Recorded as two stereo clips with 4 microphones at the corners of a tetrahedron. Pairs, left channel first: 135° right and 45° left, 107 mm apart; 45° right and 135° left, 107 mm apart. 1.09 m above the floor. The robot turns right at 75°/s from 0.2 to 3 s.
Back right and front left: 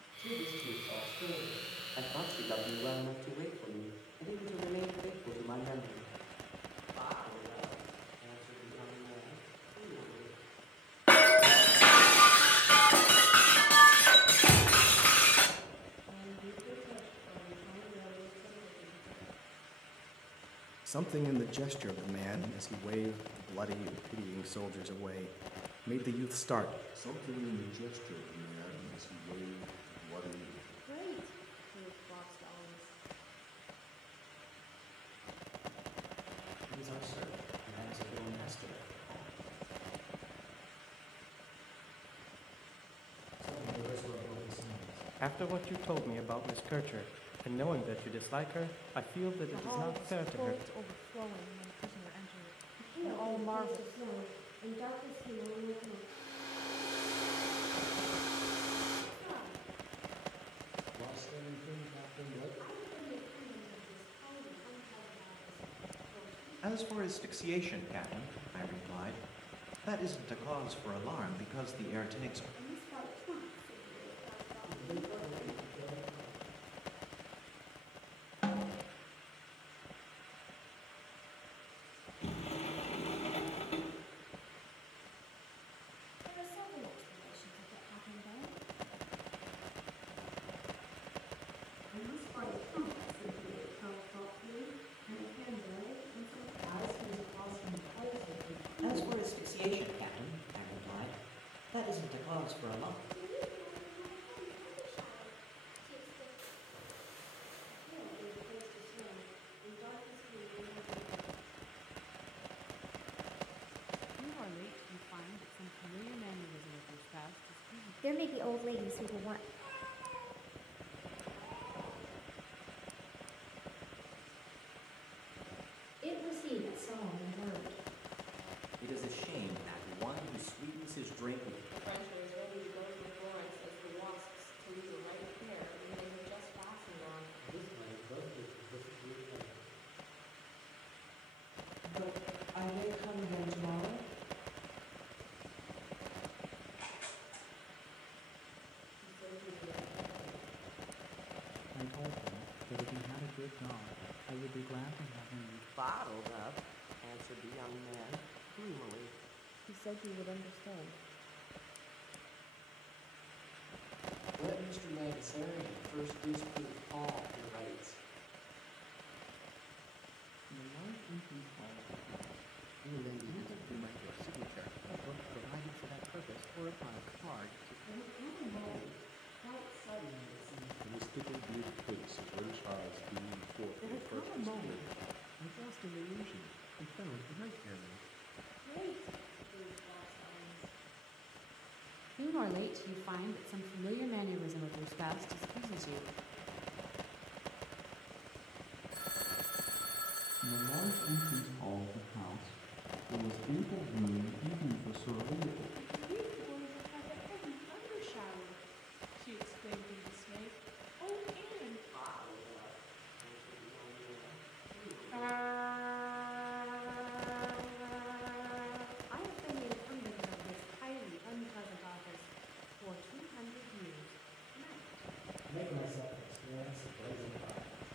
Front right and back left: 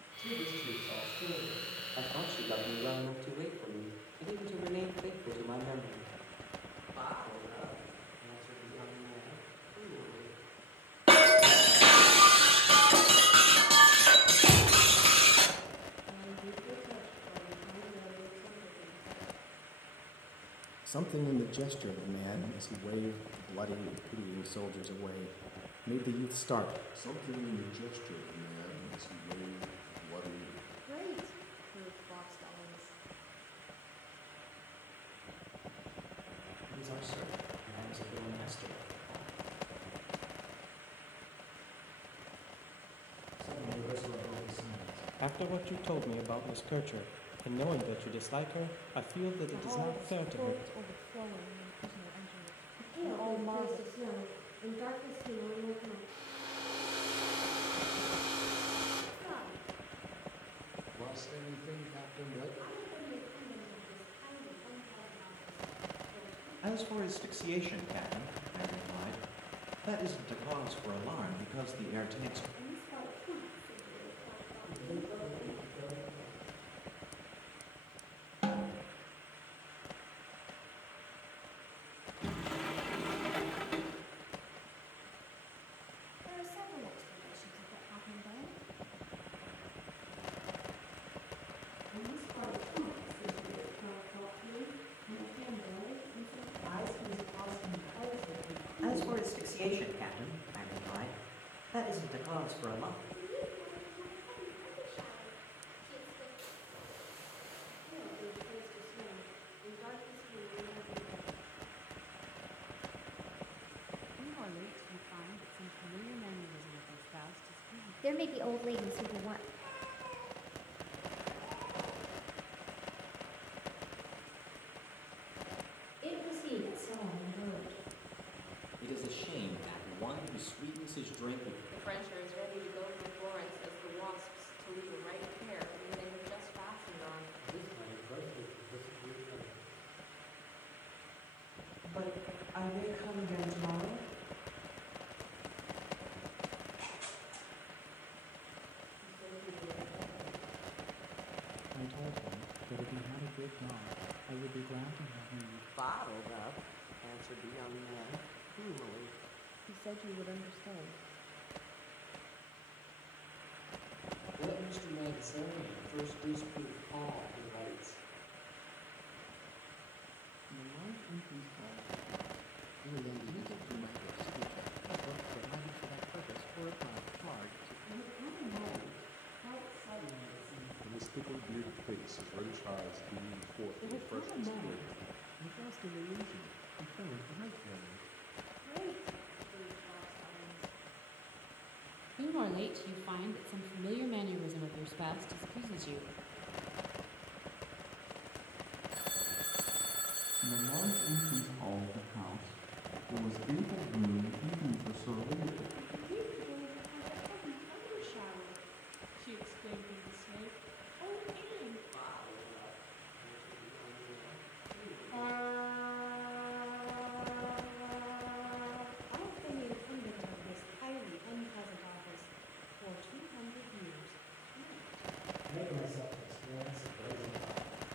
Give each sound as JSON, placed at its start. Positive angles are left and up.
{"t": 0.2, "sound": "a man speaking", "azimuth_deg": -130, "distance_m": 5.5}
{"t": 2.0, "sound": "a man speaking", "azimuth_deg": 80, "distance_m": 2.0}
{"t": 7.0, "sound": "a woman speaking", "azimuth_deg": 90, "distance_m": 3.0}
{"t": 11.1, "sound": "breaking glass", "azimuth_deg": 150, "distance_m": 0.8}
{"t": 14.5, "sound": "a thud", "azimuth_deg": 55, "distance_m": 1.6}
{"t": 16.1, "sound": "a woman speaking", "azimuth_deg": 15, "distance_m": 5.5}
{"t": 20.9, "sound": "a man speaking", "azimuth_deg": -40, "distance_m": 0.6}
{"t": 26.9, "sound": "a man speaking", "azimuth_deg": -5, "distance_m": 1.5}
{"t": 30.9, "sound": "a woman speaking", "azimuth_deg": -175, "distance_m": 1.0}
{"t": 36.7, "sound": "a man speaking", "azimuth_deg": 105, "distance_m": 2.5}
{"t": 43.4, "sound": "a man speaking", "azimuth_deg": 165, "distance_m": 4.5}
{"t": 45.2, "sound": "a man speaking", "azimuth_deg": -60, "distance_m": 0.6}
{"t": 49.5, "sound": "a woman speaking", "azimuth_deg": 135, "distance_m": 0.5}
{"t": 52.8, "sound": "a woman speaking", "azimuth_deg": 70, "distance_m": 1.5}
{"t": 56.1, "sound": "a hair dryer", "azimuth_deg": 170, "distance_m": 3.0}
{"t": 59.1, "sound": "a woman speaking", "azimuth_deg": 70, "distance_m": 2.0}
{"t": 61.0, "sound": "a man speaking", "azimuth_deg": 40, "distance_m": 1.5}
{"t": 62.6, "sound": "a woman speaking", "azimuth_deg": 135, "distance_m": 4.5}
{"t": 66.6, "sound": "a man speaking", "azimuth_deg": 130, "distance_m": 1.4}
{"t": 72.5, "sound": "a woman speaking", "azimuth_deg": -35, "distance_m": 3.5}
{"t": 74.7, "sound": "a man speaking", "azimuth_deg": 110, "distance_m": 2.5}
{"t": 78.4, "sound": "a snare drum", "azimuth_deg": 145, "distance_m": 1.3}
{"t": 82.2, "sound": "a sliding door", "azimuth_deg": -135, "distance_m": 0.7}
{"t": 86.3, "sound": "a woman speaking", "azimuth_deg": -165, "distance_m": 1.6}
{"t": 91.9, "sound": "a woman speaking", "azimuth_deg": -25, "distance_m": 5.5}
{"t": 96.6, "sound": "a woman speaking", "azimuth_deg": 65, "distance_m": 4.0}
{"t": 98.8, "sound": "a man speaking", "azimuth_deg": 65, "distance_m": 1.8}
{"t": 103.0, "sound": "a woman speaking", "azimuth_deg": 30, "distance_m": 3.0}
{"t": 106.4, "sound": "a splash", "azimuth_deg": 110, "distance_m": 4.0}
{"t": 107.7, "sound": "a woman speaking", "azimuth_deg": 60, "distance_m": 3.0}
{"t": 114.2, "sound": "a woman speaking", "azimuth_deg": 165, "distance_m": 0.6}
{"t": 118.0, "sound": "a woman speaking", "azimuth_deg": 80, "distance_m": 0.7}
{"t": 119.5, "sound": "a cat meowing", "azimuth_deg": 80, "distance_m": 4.0}
{"t": 126.0, "sound": "a woman speaking", "azimuth_deg": -35, "distance_m": 4.0}
{"t": 128.8, "sound": "a man speaking", "azimuth_deg": -20, "distance_m": 1.4}
{"t": 131.7, "sound": "a woman speaking", "azimuth_deg": 40, "distance_m": 2.0}
{"t": 137.4, "sound": "a man speaking", "azimuth_deg": 30, "distance_m": 2.0}
{"t": 141.8, "sound": "a woman speaking", "azimuth_deg": 70, "distance_m": 3.0}
{"t": 146.6, "sound": "tearing paper", "azimuth_deg": 150, "distance_m": 2.5}
{"t": 149.0, "sound": "a woman speaking", "azimuth_deg": 170, "distance_m": 2.0}
{"t": 151.7, "sound": "a man speaking", "azimuth_deg": 155, "distance_m": 0.6}
{"t": 155.8, "sound": "a woman speaking", "azimuth_deg": -10, "distance_m": 0.6}
{"t": 159.7, "sound": "a woman speaking", "azimuth_deg": -160, "distance_m": 0.5}
{"t": 164.4, "sound": "a woman speaking", "azimuth_deg": -40, "distance_m": 1.6}
{"t": 170.5, "sound": "a man speaking", "azimuth_deg": 170, "distance_m": 0.8}
{"t": 172.8, "sound": "a man speaking", "azimuth_deg": -10, "distance_m": 0.6}
{"t": 177.8, "sound": "a woman speaking", "azimuth_deg": 180, "distance_m": 2.5}
{"t": 180.8, "sound": "a man speaking", "azimuth_deg": 80, "distance_m": 0.6}
{"t": 183.8, "sound": "a woman speaking", "azimuth_deg": -30, "distance_m": 1.0}
{"t": 185.4, "sound": "a man speaking", "azimuth_deg": 125, "distance_m": 0.7}
{"t": 188.7, "sound": "a woman speaking", "azimuth_deg": -145, "distance_m": 0.9}
{"t": 192.2, "sound": "a woman speaking", "azimuth_deg": 105, "distance_m": 0.8}
{"t": 198.9, "sound": "a phone ringing", "azimuth_deg": 175, "distance_m": 0.9}
{"t": 200.4, "sound": "a man speaking", "azimuth_deg": -165, "distance_m": 1.6}
{"t": 205.8, "sound": "a woman speaking", "azimuth_deg": 135, "distance_m": 1.7}
{"t": 211.9, "sound": "a woman speaking", "azimuth_deg": -30, "distance_m": 4.0}
{"t": 215.1, "sound": "a trumpet", "azimuth_deg": -35, "distance_m": 2.5}
{"t": 219.1, "sound": "a woman speaking", "azimuth_deg": -60, "distance_m": 1.1}
{"t": 225.5, "sound": "a man speaking", "azimuth_deg": 75, "distance_m": 2.5}